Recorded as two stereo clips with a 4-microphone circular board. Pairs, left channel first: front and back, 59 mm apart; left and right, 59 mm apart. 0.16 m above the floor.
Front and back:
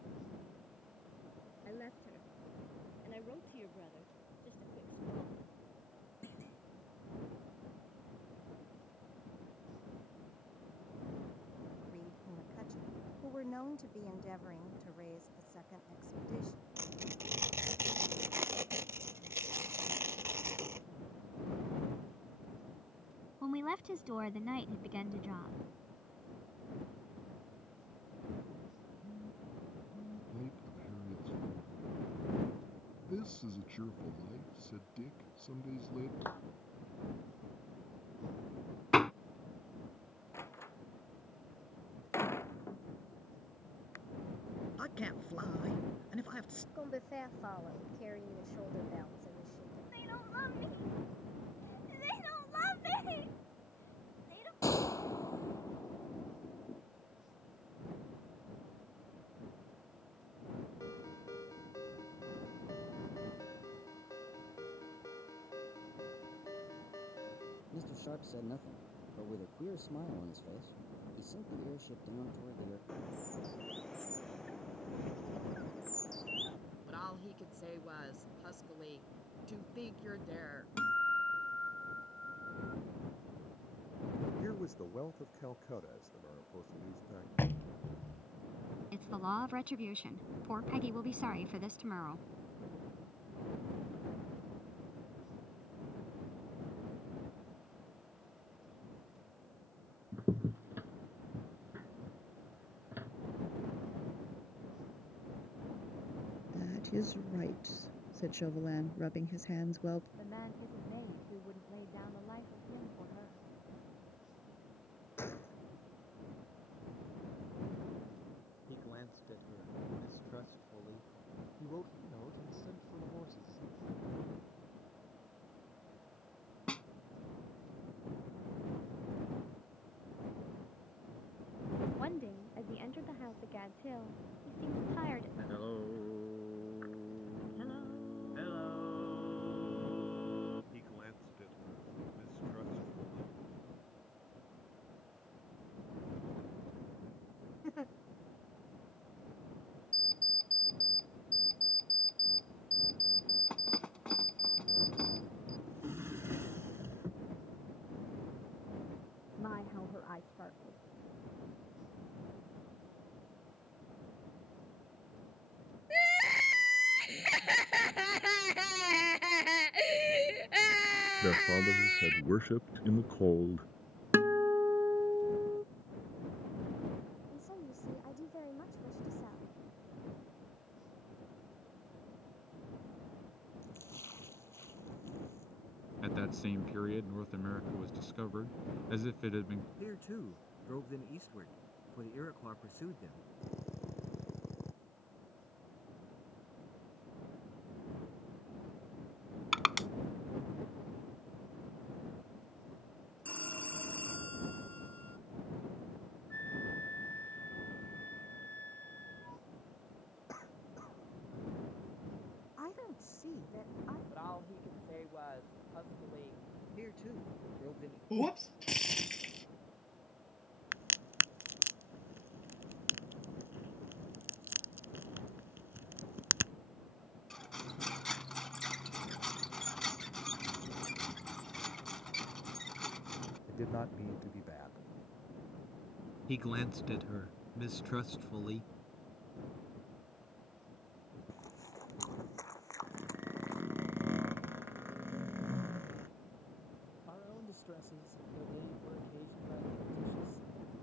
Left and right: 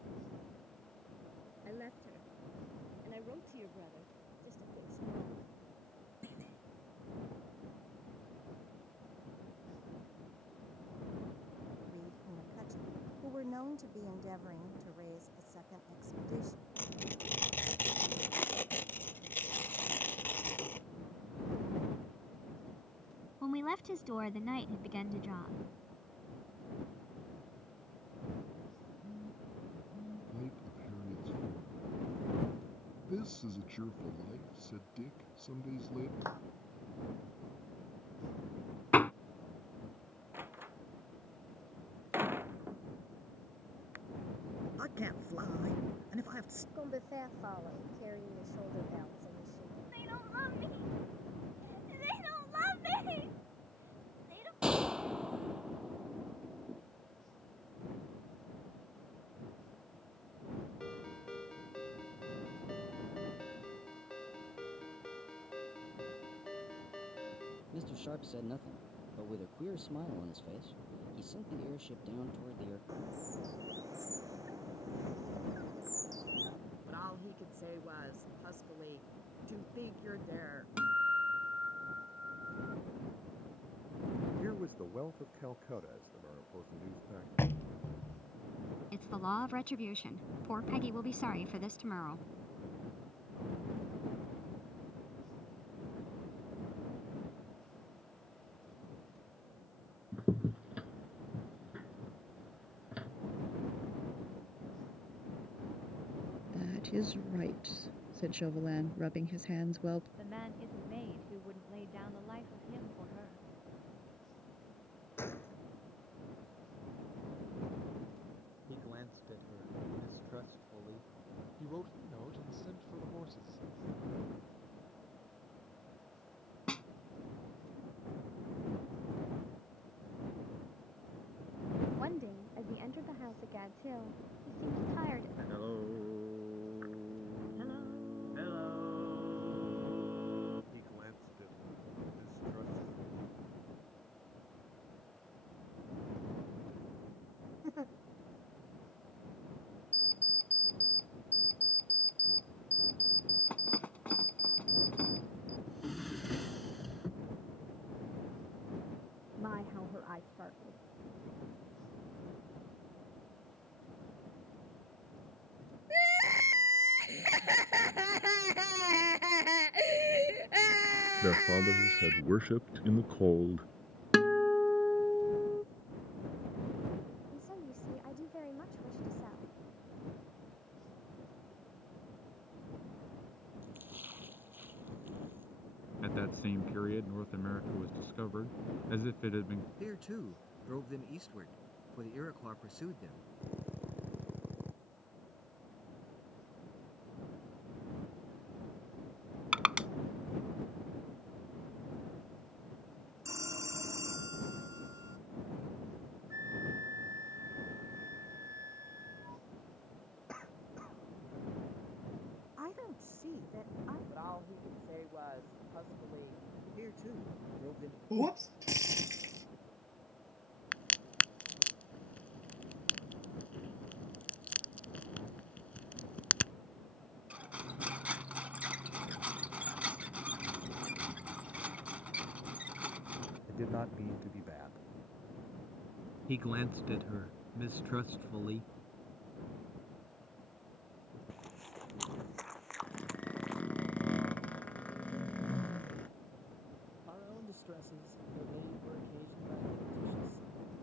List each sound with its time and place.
1.6 s a woman speaking: 45° right; by 5.3 s 60° right
6.2 s a clunk: 45° right
11.9 s a woman speaking: 75° right
16.8 s tearing paper: 140° left
23.4 s a woman speaking: 155° left
29.0 s a phone buzzing: 15° right
30.3 s a man speaking: 30° left
36.2 s a clap: 55° right
38.9 s hammering: 75° left
40.3 s a door slam: 40° right
44.8 s a man speaking: 70° right
46.8 s a woman speaking: 80° right
49.9 s crying: 45° right
54.6 s a gunshot: 15° right
60.8 s a ringtone: 15° left
67.7 s a man speaking: 10° right
72.9 s a bird: 80° right
76.9 s a woman speaking: 95° right
80.8 s a guitar: 45° right
84.4 s a man speaking: 30° right
87.4 s knocking: 45° left
88.9 s a woman speaking: 140° left
100.1 s a crack: 155° right
106.5 s a woman speaking: 20° right
110.2 s a woman speaking: 10° right
115.2 s a gunshot: 45° left
118.7 s a man speaking: 45° right
121.6 s a man speaking: straight ahead
126.7 s a snare drum: 40° left
132.0 s a woman speaking: 55° right
135.4 s singing: 60° right
140.7 s a man speaking: 80° right
147.6 s a giggle: 80° right
149.9 s an alarm clock: 55° left
155.7 s a drawer: straight behind
159.4 s a woman speaking: 40° right
165.9 s crying: 95° right
171.2 s a man speaking: 35° right
174.1 s a guitar: straight behind
177.3 s a woman speaking: 15° left
183.6 s a splash: 35° right
186.0 s a man speaking: 90° left
189.8 s a man speaking: 15° right
193.4 s a drill: 35° right
199.5 s crushing: 95° right
203.2 s a phone ringing: 65° right
206.3 s a flute: 60° right
210.3 s a cough: 15° left
212.6 s a woman speaking: 40° right
214.1 s a woman speaking: 60° right
216.8 s a man speaking: 75° right
218.1 s breaking glass: 80° right
220.7 s a crack: 150° left
227.3 s cutlery clinking: 70° right
233.5 s a man speaking: 40° right
236.3 s a man speaking: 85° right
241.3 s chewing: 5° left
242.8 s a zipper: 150° left
247.1 s a man speaking: 45° right